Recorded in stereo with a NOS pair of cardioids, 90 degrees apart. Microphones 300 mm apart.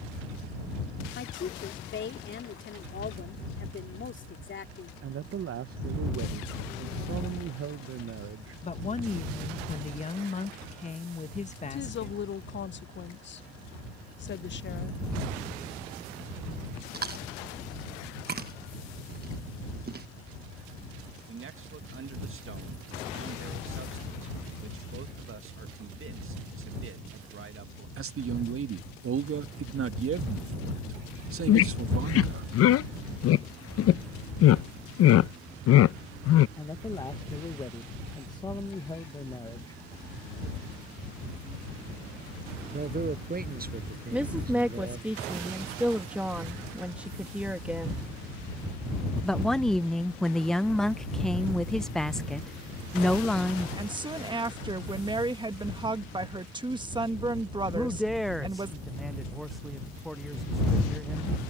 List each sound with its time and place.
1.1 s a woman speaking: 40° left
5.0 s a man speaking: 50° right
8.6 s a woman speaking: 25° left
11.7 s a woman speaking: 40° left
16.9 s chewing: 35° right
21.3 s a man speaking: 50° right
28.0 s a man speaking: 50° right
31.5 s a squeak: 60° left
36.6 s a man speaking: 15° left
42.7 s a man speaking: 30° right
44.1 s a woman speaking: 5° right
49.2 s a woman speaking: straight ahead
53.8 s a woman speaking: 15° right
57.7 s a man speaking: straight ahead